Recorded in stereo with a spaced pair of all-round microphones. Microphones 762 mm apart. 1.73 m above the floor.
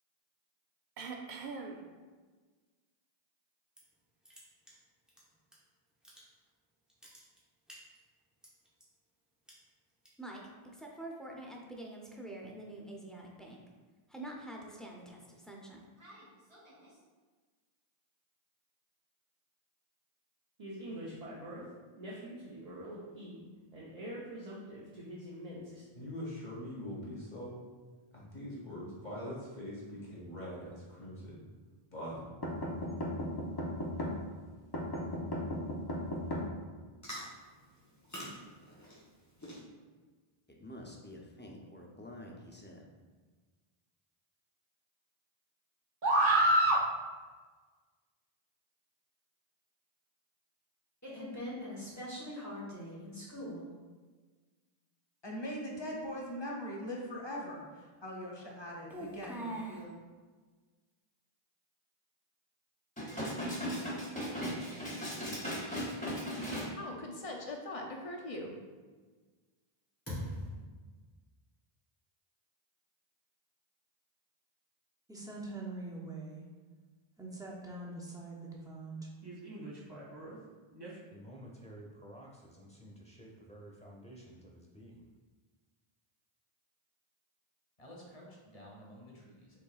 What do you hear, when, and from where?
1.0 s throat clearing: 80° right, 0.7 m
3.8 s crushing: centre (ahead or behind), 0.9 m
10.2 s a woman speaking: centre (ahead or behind), 0.6 m
16.0 s a woman speaking: 55° right (ahead or behind), 1.7 m
20.6 s a man speaking: 55° right (ahead or behind), 0.9 m
25.9 s a man speaking: 75° left (ahead or behind), 1.7 m
32.4 s knocking: 30° left (ahead or behind), 0.7 m
37.0 s chewing: 20° left (ahead or behind), 1.0 m
40.5 s a man speaking: 15° left (ahead or behind), 0.5 m
46.0 s a scream: 80° right, 0.9 m
51.0 s a woman speaking: 20° left (ahead or behind), 1.6 m
55.2 s a woman speaking: 35° left (ahead or behind), 0.9 m
58.9 s a child speaking: 5° right (ahead or behind), 0.6 m
63.0 s dishes clattering: 10° left (ahead or behind), 1.1 m
66.8 s a woman speaking: 50° left (ahead or behind), 0.7 m
70.1 s a thud: 20° left (ahead or behind), 1.9 m
75.1 s a woman speaking: 5° right (ahead or behind), 0.7 m
79.2 s a man speaking: 30° right (ahead or behind), 1.4 m
81.1 s a man speaking: 10° left (ahead or behind), 0.8 m
87.8 s a man speaking: 50° left (ahead or behind), 1.1 m